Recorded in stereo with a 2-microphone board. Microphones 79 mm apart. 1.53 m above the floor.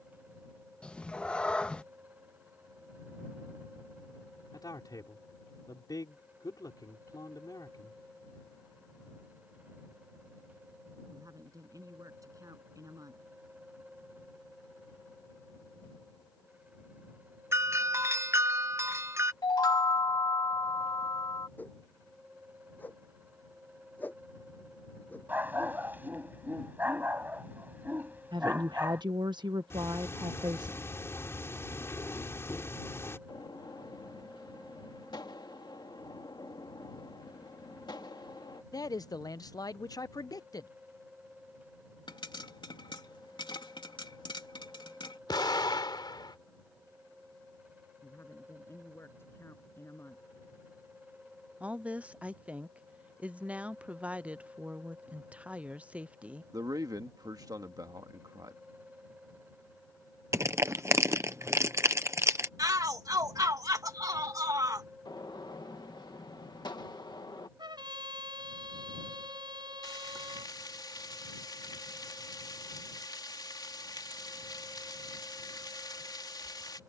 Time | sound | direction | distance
0.8 | a cat meowing | 15° left (ahead or behind) | ?
4.5 | a man speaking | 55° left (ahead or behind) | ?
11.1 | a woman speaking | 45° right (ahead or behind) | ?
17.5 | a doorbell | 35° right (ahead or behind) | ?
19.4 | a chime | 60° left (ahead or behind) | ?
21.6 | a whoosh | 25° left (ahead or behind) | ?
25.3 | a dog barking | 25° right (ahead or behind) | ?
28.3 | a woman speaking | 70° right (ahead or behind) | ?
29.7 | ticking | 35° left (ahead or behind) | ?
33.3 | a gunshot | 70° left (ahead or behind) | ?
38.7 | a man speaking | 55° left (ahead or behind) | ?
42.1 | a pop | 90° left | ?
45.3 | an explosion | 65° left (ahead or behind) | ?
48.0 | a woman speaking | 30° left (ahead or behind) | ?
51.6 | a woman speaking | 15° right (ahead or behind) | ?
56.5 | a man speaking | 55° right (ahead or behind) | ?
60.3 | crushing | 35° right (ahead or behind) | ?
62.6 | a shout | 50° right (ahead or behind) | ?
65.0 | a gunshot | 65° left (ahead or behind) | ?
67.6 | a trumpet | 70° right (ahead or behind) | ?
69.8 | frying | 60° left (ahead or behind) | ?